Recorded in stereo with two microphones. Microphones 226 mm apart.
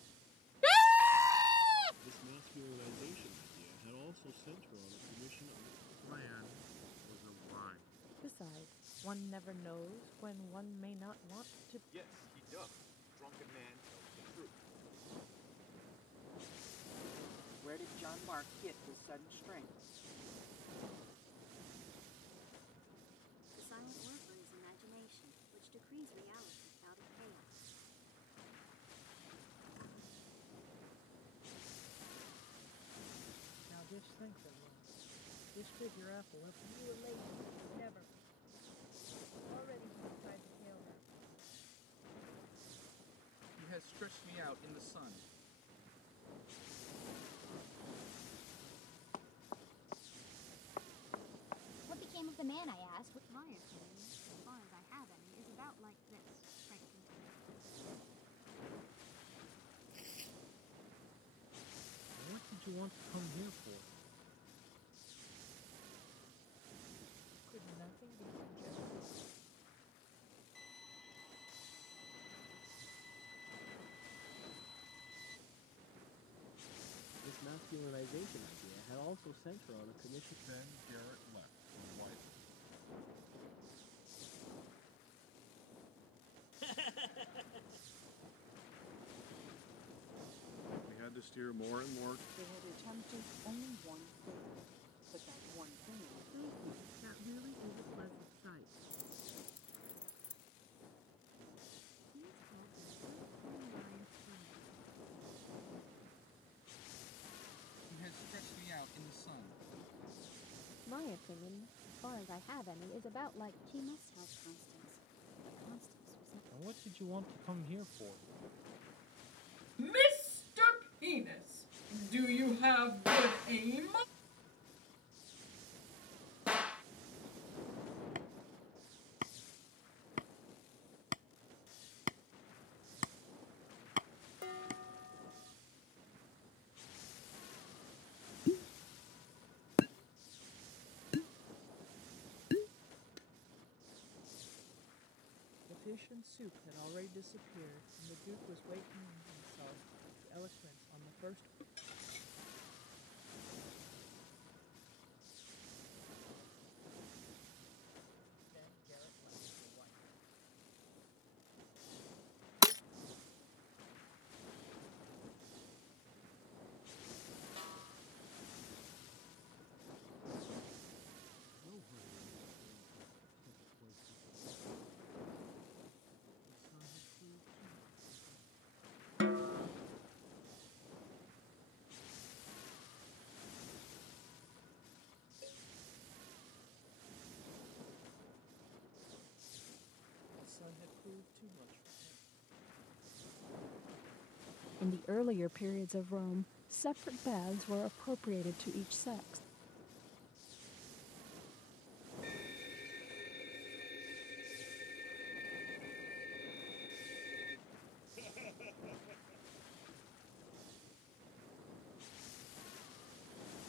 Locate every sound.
0.6 s a scream: 5° left (ahead or behind); by 1.9 s 25° right (ahead or behind)
2.0 s a man speaking: 35° right (ahead or behind)
5.8 s a man speaking: 80° right
8.2 s a woman speaking: 10° left (ahead or behind)
11.9 s a man speaking: centre (ahead or behind)
17.6 s a man speaking: 10° left (ahead or behind)
23.6 s a woman speaking: 90° right
29.6 s a thud: 75° left (ahead or behind)
33.7 s a man speaking: 65° left (ahead or behind)
36.6 s a woman speaking: 50° left (ahead or behind)
43.6 s a man speaking: 75° right (ahead or behind)
49.1 s knocking: 35° left (ahead or behind)
51.9 s a woman speaking: 20° left (ahead or behind)
53.3 s a woman speaking: 10° right (ahead or behind)
59.9 s tearing paper: 35° right (ahead or behind)
62.2 s a man speaking: 75° right (ahead or behind)
67.5 s a woman speaking: 10° left (ahead or behind)
70.5 s a violin: centre (ahead or behind)
77.2 s a man speaking: 70° left (ahead or behind)
80.5 s a man speaking: 85° right
86.6 s laughter: 65° left (ahead or behind)
90.9 s a man speaking: 70° left (ahead or behind)
92.4 s a woman speaking: 25° right (ahead or behind)
96.3 s a woman speaking: 80° right
98.9 s keys jangling: 50° left (ahead or behind)
102.1 s a woman speaking: 50° right (ahead or behind)
107.9 s a man speaking: 45° left (ahead or behind)
110.9 s a woman speaking: 15° left (ahead or behind)
113.7 s a woman speaking: 25° left (ahead or behind)
116.5 s a man speaking: 30° right (ahead or behind)
119.8 s a shout: 55° right (ahead or behind)
123.0 s a gunshot: 5° right (ahead or behind)
128.2 s chopping: 35° right (ahead or behind)
134.4 s dishes clattering: 60° right (ahead or behind)
138.5 s a pop: 45° left (ahead or behind)
143.2 s a clap: 75° right (ahead or behind)
145.7 s a woman speaking: 50° right (ahead or behind)
151.6 s crumpling: 30° left (ahead or behind)
158.5 s a man speaking: 70° left (ahead or behind)
162.6 s breaking glass: 15° right (ahead or behind)
167.6 s a snare drum: 25° right (ahead or behind)
171.6 s a man speaking: 20° right (ahead or behind)
176.5 s a woman speaking: 75° left (ahead or behind)
179.2 s a snare drum: 60° right (ahead or behind)
185.4 s a cowbell: 40° right (ahead or behind)
190.4 s a woman speaking: 35° right (ahead or behind)
194.8 s a woman speaking: 5° left (ahead or behind)
202.2 s a violin: 45° left (ahead or behind)
208.2 s laughter: 30° left (ahead or behind)